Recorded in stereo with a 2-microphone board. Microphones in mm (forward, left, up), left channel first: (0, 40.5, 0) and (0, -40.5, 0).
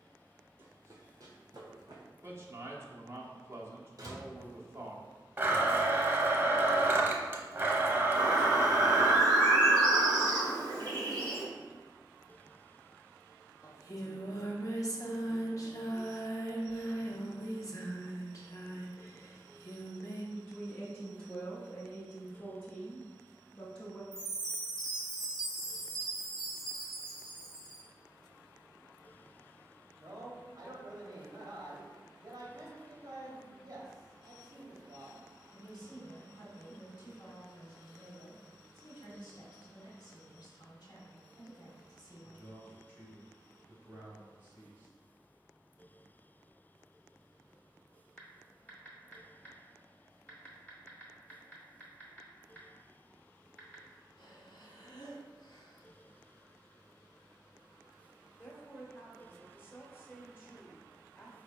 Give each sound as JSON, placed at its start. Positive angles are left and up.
{"t": 0.6, "sound": "running footsteps", "side_deg": -30, "distance_m": 0.8}
{"t": 2.2, "sound": "a man speaking", "side_deg": -35, "distance_m": 0.9}
{"t": 4.0, "sound": "a door slam", "side_deg": -50, "distance_m": 0.9}
{"t": 5.4, "sound": "a blender", "side_deg": -25, "distance_m": 0.6}
{"t": 8.2, "sound": "a bird", "side_deg": -55, "distance_m": 1.7}
{"t": 13.6, "sound": "singing", "side_deg": 45, "distance_m": 0.7}
{"t": 20.3, "sound": "a woman speaking", "side_deg": 15, "distance_m": 0.9}
{"t": 24.1, "sound": "a chime", "side_deg": 0, "distance_m": 1.9}
{"t": 30.0, "sound": "a man speaking", "side_deg": -45, "distance_m": 0.9}
{"t": 35.5, "sound": "a woman speaking", "side_deg": 55, "distance_m": 1.8}
{"t": 42.2, "sound": "a man speaking", "side_deg": -25, "distance_m": 1.7}
{"t": 48.2, "sound": "typing on a keyboard", "side_deg": 20, "distance_m": 1.7}
{"t": 54.2, "sound": "breathing", "side_deg": 70, "distance_m": 1.1}
{"t": 58.4, "sound": "a woman speaking", "side_deg": 25, "distance_m": 1.4}